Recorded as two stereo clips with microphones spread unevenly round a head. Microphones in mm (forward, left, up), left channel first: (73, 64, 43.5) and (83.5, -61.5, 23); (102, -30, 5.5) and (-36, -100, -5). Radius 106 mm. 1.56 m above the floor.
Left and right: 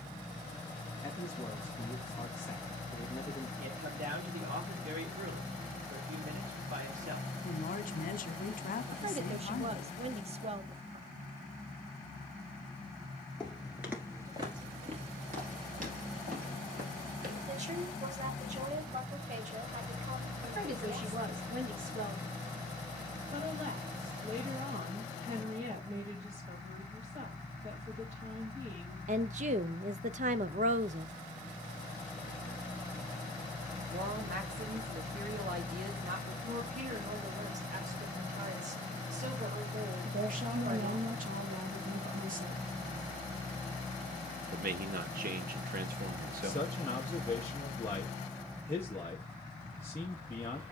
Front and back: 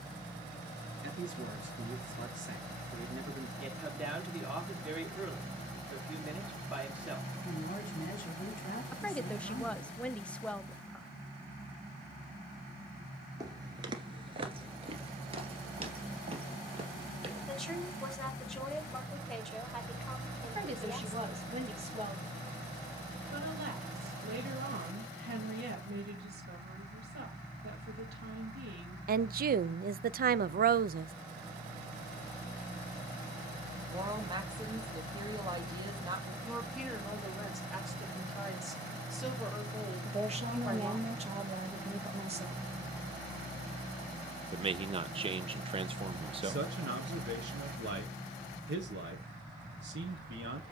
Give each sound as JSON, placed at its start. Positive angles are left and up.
{"t": 1.0, "sound": "a man speaking", "azimuth_deg": 170, "distance_m": 2.0}
{"t": 3.6, "sound": "a man speaking", "azimuth_deg": -70, "distance_m": 4.5}
{"t": 7.5, "sound": "a woman speaking", "azimuth_deg": 80, "distance_m": 1.1}
{"t": 8.9, "sound": "a woman speaking", "azimuth_deg": -50, "distance_m": 0.8}
{"t": 13.4, "sound": "footsteps", "azimuth_deg": 155, "distance_m": 1.6}
{"t": 17.5, "sound": "a woman speaking", "azimuth_deg": -60, "distance_m": 4.0}
{"t": 20.4, "sound": "a woman speaking", "azimuth_deg": -105, "distance_m": 3.0}
{"t": 23.3, "sound": "a woman speaking", "azimuth_deg": -140, "distance_m": 2.5}
{"t": 29.1, "sound": "a woman speaking", "azimuth_deg": -125, "distance_m": 0.5}
{"t": 33.9, "sound": "a woman speaking", "azimuth_deg": -90, "distance_m": 2.0}
{"t": 36.4, "sound": "a woman speaking", "azimuth_deg": -65, "distance_m": 3.5}
{"t": 40.0, "sound": "a woman speaking", "azimuth_deg": -105, "distance_m": 2.5}
{"t": 44.5, "sound": "a man speaking", "azimuth_deg": -100, "distance_m": 0.7}
{"t": 46.4, "sound": "a man speaking", "azimuth_deg": 175, "distance_m": 1.5}